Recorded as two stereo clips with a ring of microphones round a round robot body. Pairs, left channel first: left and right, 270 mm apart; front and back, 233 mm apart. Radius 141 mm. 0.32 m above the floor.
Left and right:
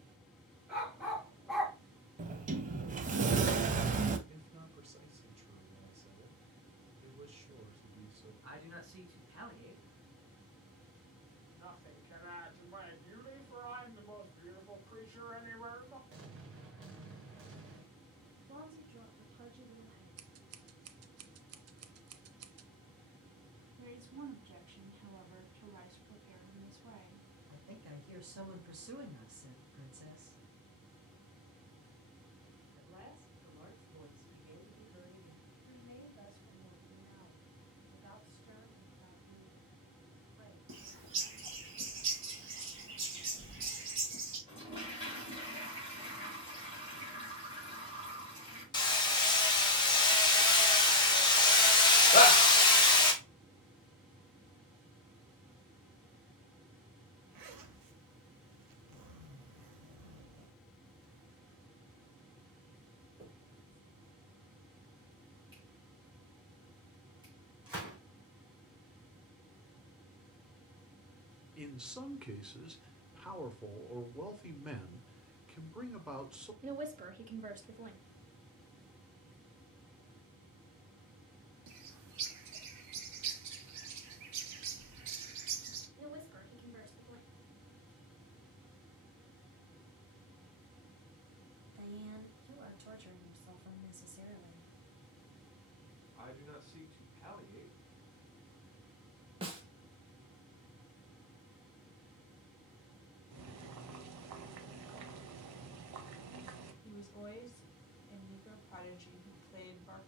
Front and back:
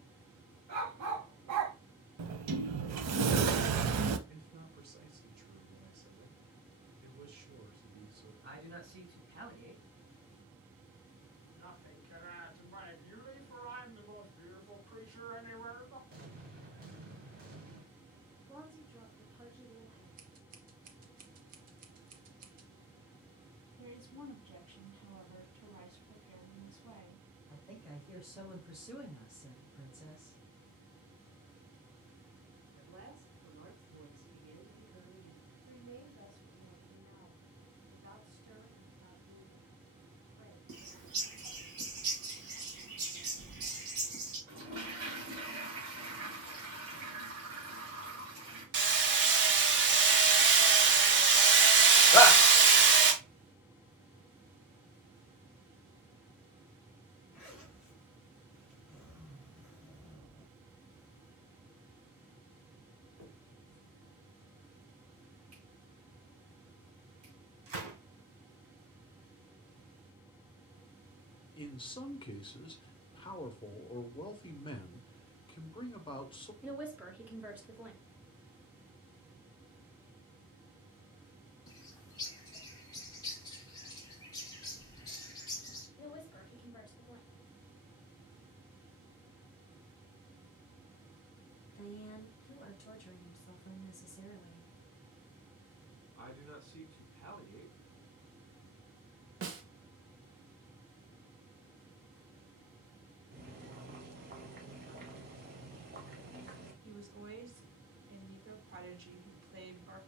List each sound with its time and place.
0.7 s a dog barking: straight behind, 1.9 m
2.2 s a sliding door: 155° right, 0.5 m
4.3 s a man speaking: 150° right, 1.3 m
8.4 s a man speaking: 125° right, 3.5 m
11.6 s a woman speaking: 170° right, 3.5 m
16.1 s an explosion: 130° right, 1.5 m
18.5 s a woman speaking: 105° right, 1.0 m
20.2 s scissors: 125° right, 0.6 m
23.8 s a woman speaking: 115° right, 2.5 m
27.5 s a woman speaking: 95° right, 1.3 m
32.8 s a woman speaking: 175° right, 3 m
35.6 s a woman speaking: 135° right, 3.5 m
40.7 s a bird: 135° right, 2.5 m
44.5 s a toilet flushing: 160° right, 3.5 m
48.7 s hammering: 160° left, 1.3 m
52.1 s a shout: 65° left, 1.1 m
57.3 s a zipper: 95° right, 1.2 m
63.2 s a finger snap: 165° right, 3.5 m
67.7 s a gunshot: 175° right, 3.5 m
71.6 s a man speaking: 5° right, 0.9 m
76.6 s a woman speaking: 105° right, 1.0 m
81.7 s a bird: 75° right, 1.0 m
86.0 s a woman speaking: 70° right, 1.7 m
91.8 s a woman speaking: 55° right, 1.7 m
96.2 s a man speaking: 175° right, 3.5 m
99.4 s a snare drum: 160° right, 1.1 m
103.3 s boiling: 120° right, 0.7 m
106.8 s a woman speaking: 165° left, 1.6 m